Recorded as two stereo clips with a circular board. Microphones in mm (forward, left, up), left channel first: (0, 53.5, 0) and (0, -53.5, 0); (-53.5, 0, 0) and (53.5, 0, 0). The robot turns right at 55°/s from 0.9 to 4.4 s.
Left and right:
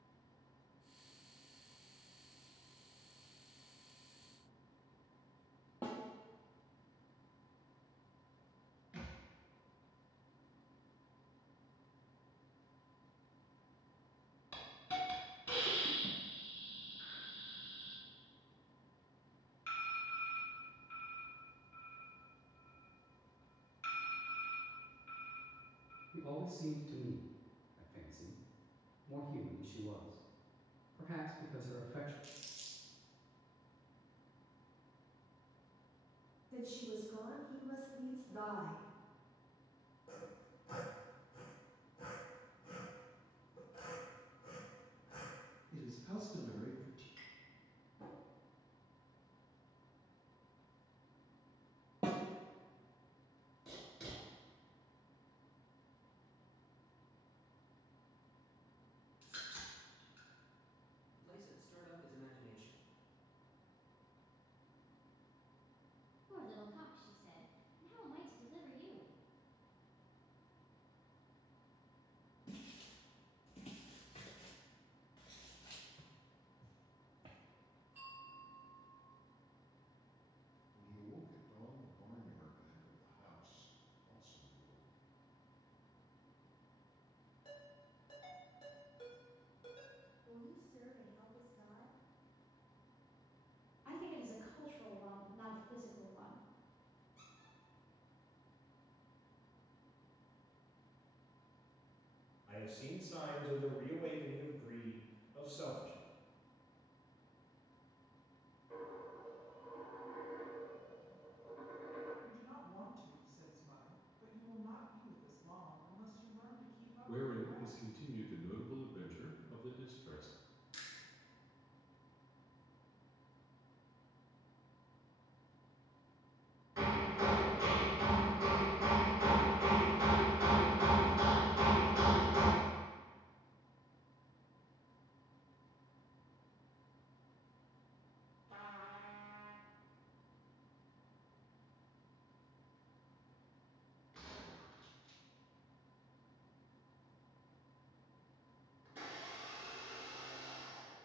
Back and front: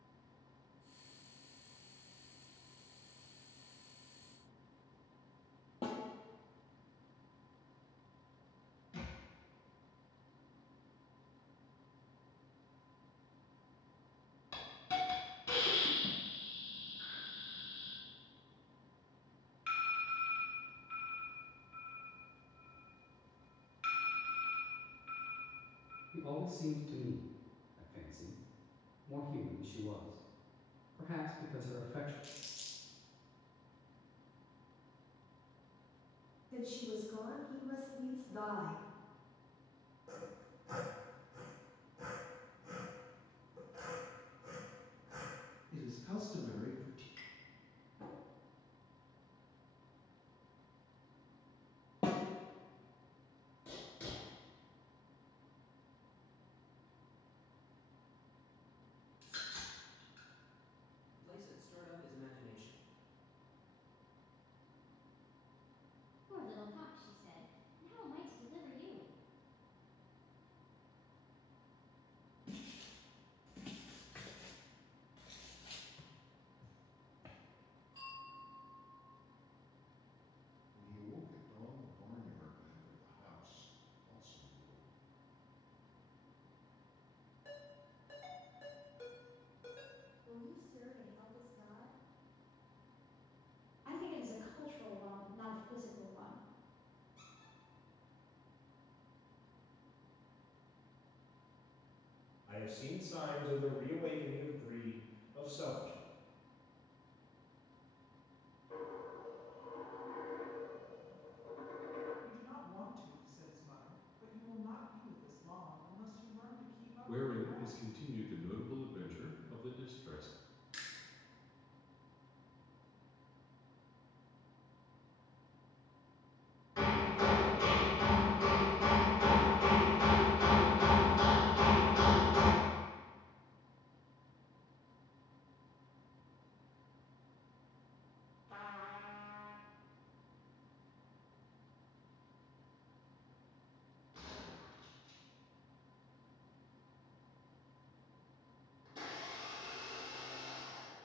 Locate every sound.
5.8 s a snare drum: 165° left, 0.7 m
8.9 s a thud: 165° right, 0.9 m
14.5 s a hiss: 140° left, 0.7 m
19.7 s an alarm: 65° left, 1.1 m
26.1 s a man speaking: 50° right, 1.3 m
32.2 s crumpling: 85° right, 0.6 m
36.5 s a woman speaking: 110° right, 1.3 m
40.1 s sawing: 55° left, 0.8 m
45.7 s a man speaking: 85° right, 1.5 m
47.2 s tapping: 120° right, 1.9 m
52.0 s a snare drum: 135° right, 0.7 m
53.6 s writing: 175° left, 1.7 m
59.2 s a crack: 40° right, 1.4 m
61.2 s a man speaking: 155° left, 1.2 m
66.3 s a woman speaking: 135° right, 1.0 m
72.5 s footsteps: 40° left, 1.0 m; by 75.8 s 150° left, 1.2 m
76.0 s footsteps: 125° right, 1.2 m; by 77.4 s 45° right, 0.7 m
77.9 s a bell: 30° right, 1.8 m
80.7 s a man speaking: 15° right, 1.1 m
87.5 s a ringtone: 60° left, 0.8 m
90.2 s a woman speaking: 15° right, 1.9 m
93.8 s a woman speaking: 40° right, 1.2 m
97.2 s a squeak: 30° left, 1.6 m
102.5 s a man speaking: 170° left, 1.4 m
108.7 s a dropped coin: 165° right, 1.0 m
112.2 s a woman speaking: 85° right, 1.3 m
117.1 s a man speaking: 95° left, 1.2 m
120.7 s chewing: 75° left, 0.5 m
126.8 s hammering: 140° right, 0.6 m
138.5 s a trumpet: 90° right, 0.7 m
144.1 s a gunshot: 5° left, 0.8 m
148.8 s a blender: 25° right, 1.2 m